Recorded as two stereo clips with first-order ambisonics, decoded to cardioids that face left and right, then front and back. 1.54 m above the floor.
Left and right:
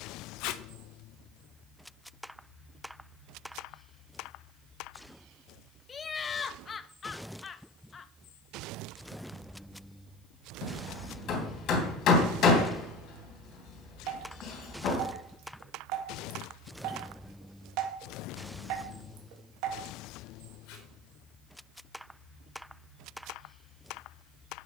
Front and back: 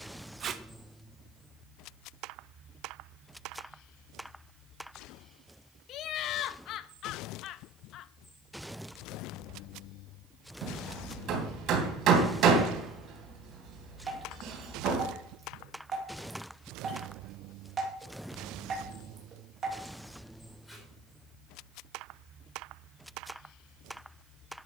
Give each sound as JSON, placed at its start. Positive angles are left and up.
{"t": 0.4, "sound": "tape being pulled", "azimuth_deg": 115, "distance_m": 0.8}
{"t": 5.9, "sound": "laughter", "azimuth_deg": 25, "distance_m": 0.6}
{"t": 10.6, "sound": "hammering", "azimuth_deg": 135, "distance_m": 3.0}
{"t": 14.1, "sound": "dripping", "azimuth_deg": -115, "distance_m": 2.5}
{"t": 20.6, "sound": "tape being pulled", "azimuth_deg": 85, "distance_m": 4.0}